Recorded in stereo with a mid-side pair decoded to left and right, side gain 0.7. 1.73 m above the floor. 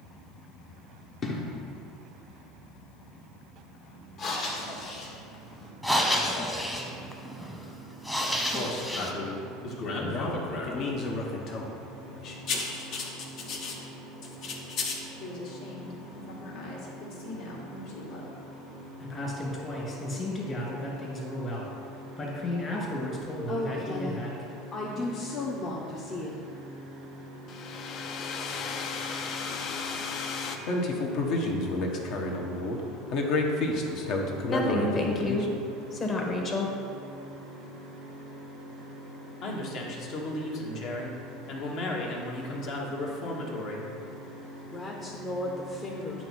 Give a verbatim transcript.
His grandfather cracked. It means a rough and tumble. She was ashamed. From her eyes, he could see now whom she loved. I passed him twice and seemed to gather that things were well. But Crean afterwards told me oh, that he had back. I do so long to see it. Plentiful provisions were next carried on board, and a great feast was held to commemorate. Nothing, thank you, said Aunt Rachel. I understand she still believes in Jerry, and will marry him when he comes out of the reformatory. Rats gnawed the fingers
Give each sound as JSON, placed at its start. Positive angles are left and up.
{"t": 1.2, "sound": "an explosion", "azimuth_deg": 40, "distance_m": 1.1}
{"t": 4.2, "sound": "breathing", "azimuth_deg": 50, "distance_m": 1.5}
{"t": 5.8, "sound": "breathing", "azimuth_deg": 5, "distance_m": 1.0}
{"t": 8.5, "sound": "a man speaking", "azimuth_deg": 55, "distance_m": 1.7}
{"t": 9.9, "sound": "a man speaking", "azimuth_deg": 50, "distance_m": 0.9}
{"t": 12.5, "sound": "writing", "azimuth_deg": 55, "distance_m": 1.0}
{"t": 15.2, "sound": "a woman speaking", "azimuth_deg": 70, "distance_m": 1.9}
{"t": 19.0, "sound": "a man speaking", "azimuth_deg": 30, "distance_m": 2.0}
{"t": 23.5, "sound": "a woman speaking", "azimuth_deg": 40, "distance_m": 1.0}
{"t": 27.5, "sound": "a hair dryer", "azimuth_deg": 50, "distance_m": 0.6}
{"t": 30.7, "sound": "a man speaking", "azimuth_deg": 60, "distance_m": 1.2}
{"t": 34.5, "sound": "a woman speaking", "azimuth_deg": 35, "distance_m": 1.3}
{"t": 39.4, "sound": "a man speaking", "azimuth_deg": 55, "distance_m": 1.5}
{"t": 44.7, "sound": "a woman speaking", "azimuth_deg": 25, "distance_m": 0.9}